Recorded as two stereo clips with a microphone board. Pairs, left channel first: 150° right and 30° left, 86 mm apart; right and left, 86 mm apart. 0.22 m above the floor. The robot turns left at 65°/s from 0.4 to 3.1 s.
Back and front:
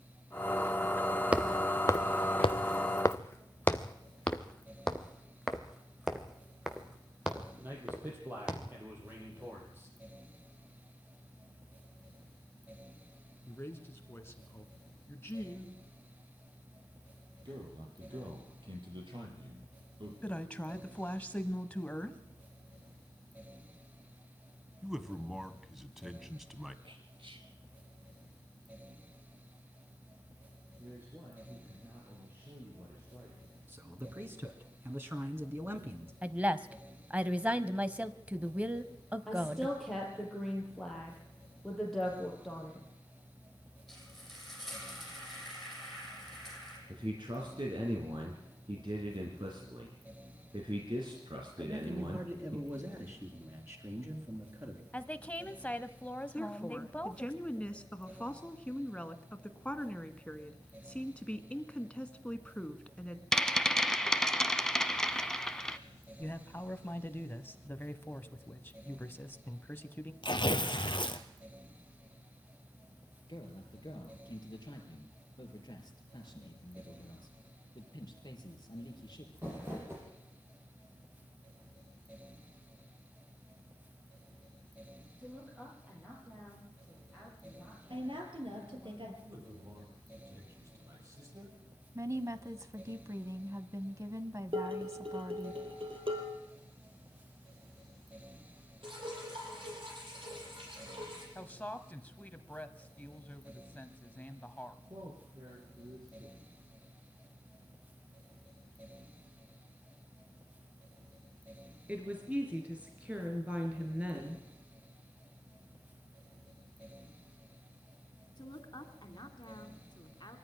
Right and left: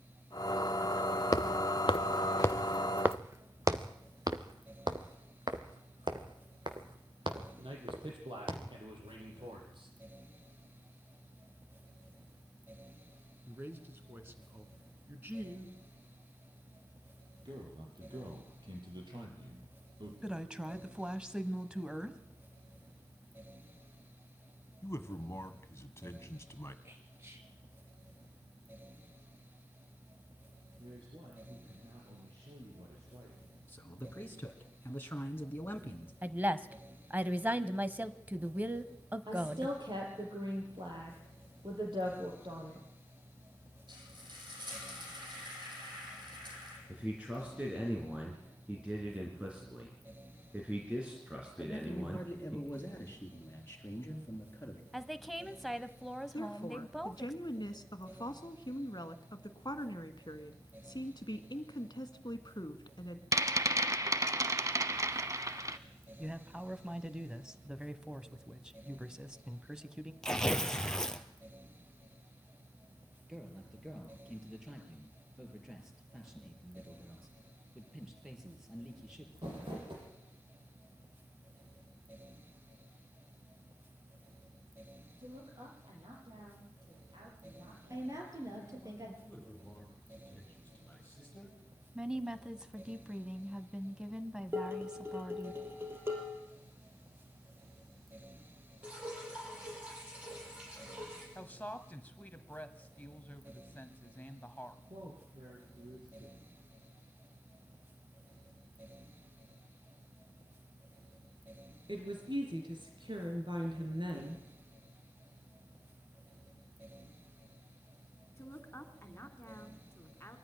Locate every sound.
1.3 s footsteps: 40° right, 1.0 m; by 8.6 s 110° left, 3.5 m
7.6 s a man speaking: 95° left, 6.5 m
13.5 s a man speaking: 150° left, 2.5 m
17.4 s a man speaking: 60° left, 6 m
20.2 s a woman speaking: 160° left, 1.3 m
24.8 s a man speaking: 55° right, 1.7 m
26.9 s whispering: 35° left, 3 m
30.8 s a man speaking: 95° left, 6 m
33.7 s a man speaking: 30° right, 1.9 m
36.2 s a woman speaking: 75° left, 1.0 m
39.3 s a woman speaking: 120° left, 6.5 m
43.9 s frying: 120° left, 8 m
46.9 s a man speaking: 15° left, 3 m
51.6 s a man speaking: 25° right, 3.5 m
54.9 s a woman speaking: straight behind, 1.0 m
56.3 s a woman speaking: 75° right, 1.8 m
63.3 s a rattle: 130° left, 0.9 m
66.2 s a man speaking: 165° left, 1.2 m
70.2 s tearing paper: 175° right, 1.5 m
73.3 s a man speaking: 175° left, 4.5 m
79.3 s crumpling: 90° left, 7.5 m
85.2 s a woman speaking: 105° left, 8.5 m
87.9 s a woman speaking: 40° left, 6 m
89.2 s a man speaking: 20° right, 8 m
92.0 s a woman speaking: 15° left, 1.1 m
94.5 s dishes clattering: 30° left, 4 m
98.8 s dripping: 15° left, 8 m
101.3 s a woman speaking: 115° right, 1.5 m
104.9 s a man speaking: 70° left, 5.5 m
111.9 s a woman speaking: 105° left, 4 m
118.4 s a woman speaking: 145° right, 3 m